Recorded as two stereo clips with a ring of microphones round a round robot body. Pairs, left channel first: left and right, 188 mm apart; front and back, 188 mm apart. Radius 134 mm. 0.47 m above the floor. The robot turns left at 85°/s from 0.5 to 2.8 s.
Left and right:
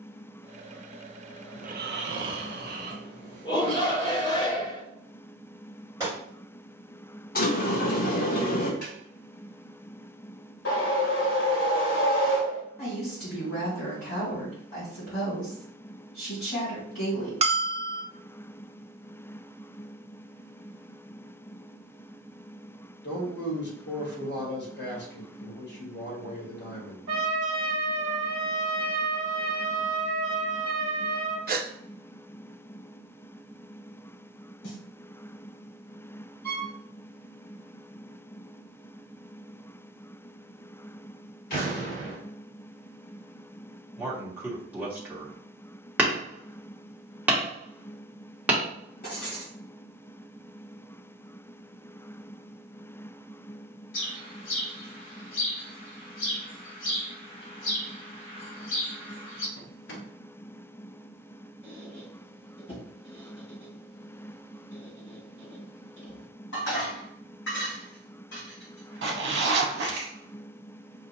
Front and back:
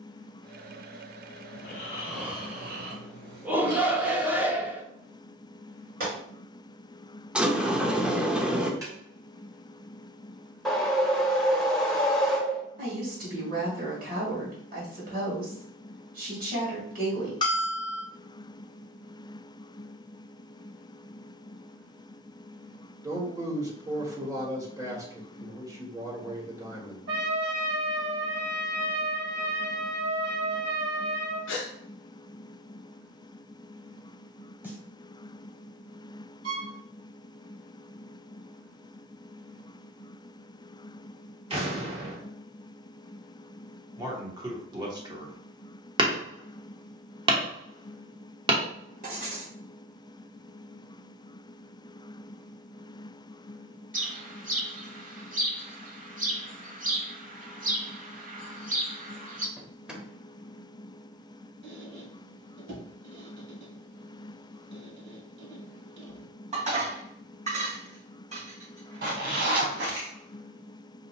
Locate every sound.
1.6 s snoring: 35° right, 0.7 m; by 4.5 s 145° right, 0.7 m
3.5 s a shout: 115° left, 0.7 m
6.0 s a gunshot: 160° right, 1.8 m
7.3 s a sliding door: 95° left, 0.8 m
8.8 s a snare drum: 110° left, 2.5 m
10.7 s a whoosh: 90° left, 1.5 m
12.8 s a woman speaking: 145° left, 2 m
17.4 s a bell: 55° right, 0.6 m
23.0 s a man speaking: 110° left, 1.9 m
27.1 s a trumpet: 125° right, 0.5 m
31.5 s a gasp: 45° right, 0.7 m
34.6 s a snare drum: 100° left, 1.8 m
36.4 s a violin: 160° left, 2 m
41.5 s an explosion: 130° left, 2 m
44.0 s a man speaking: 155° right, 1.0 m
46.0 s hammering: 160° right, 1.1 m
49.0 s writing: 145° left, 1.9 m
53.9 s a bird: 130° left, 1.1 m
59.6 s a drawer: 95° left, 1.1 m
61.6 s a squeak: 155° left, 1.6 m
66.5 s dishes clattering: 130° left, 2.5 m
69.0 s a zipper: 130° right, 0.5 m